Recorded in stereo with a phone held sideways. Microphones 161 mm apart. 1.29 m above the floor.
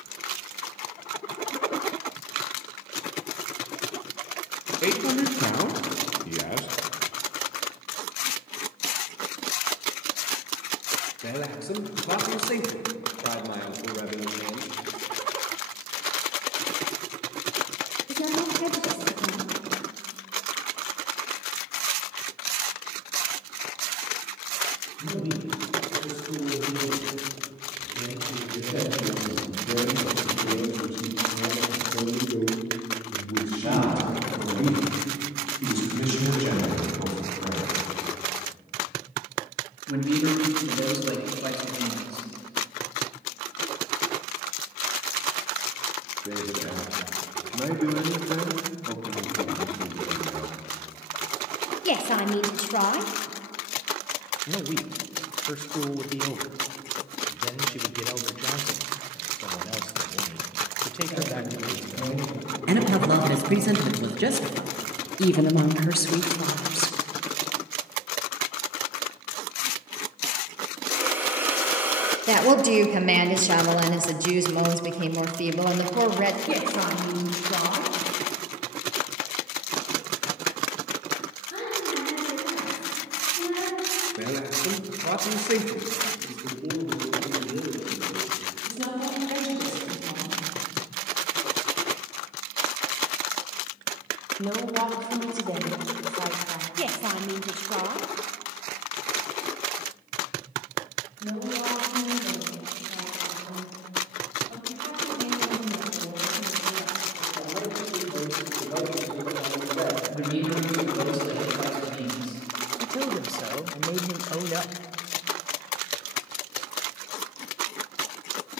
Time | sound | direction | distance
4.8 | a man speaking | 55° left (ahead or behind) | 0.7 m
11.2 | a man speaking | 65° left (ahead or behind) | 1.0 m
18.1 | a woman speaking | 55° left (ahead or behind) | 0.9 m
25.0 | a man speaking | 60° right (ahead or behind) | 4.5 m
28.7 | a man speaking | 80° left | 2.5 m
33.6 | a man speaking | 40° right (ahead or behind) | 3 m
39.9 | a man speaking | 75° right (ahead or behind) | 2.5 m
46.2 | a man speaking | 20° right (ahead or behind) | 1.0 m
51.9 | a woman speaking | 50° left (ahead or behind) | 0.6 m
54.5 | a man speaking | 5° left (ahead or behind) | 0.7 m
61.0 | a man speaking | 85° left | 2.5 m
62.7 | a man speaking | 85° right | 0.8 m
65.2 | a woman speaking | 70° left (ahead or behind) | 0.7 m
70.9 | breathing | 10° right (ahead or behind) | 0.6 m
72.3 | a woman speaking | 50° right (ahead or behind) | 0.6 m
76.5 | a woman speaking | 65° left (ahead or behind) | 1.4 m
81.5 | a woman speaking | 45° left (ahead or behind) | 4 m
84.2 | a man speaking | 85° right | 1.0 m
86.2 | a man speaking | 45° right (ahead or behind) | 2.5 m
88.7 | a woman speaking | 45° right (ahead or behind) | 3.5 m
94.4 | a woman speaking | 25° right (ahead or behind) | 1.2 m
96.8 | a woman speaking | 40° right (ahead or behind) | 0.6 m
101.2 | a woman speaking | 55° right (ahead or behind) | 5.5 m
107.3 | a man speaking | 15° left (ahead or behind) | 3 m
110.1 | a man speaking | 30° left (ahead or behind) | 5.5 m
112.8 | a man speaking | 20° right (ahead or behind) | 0.5 m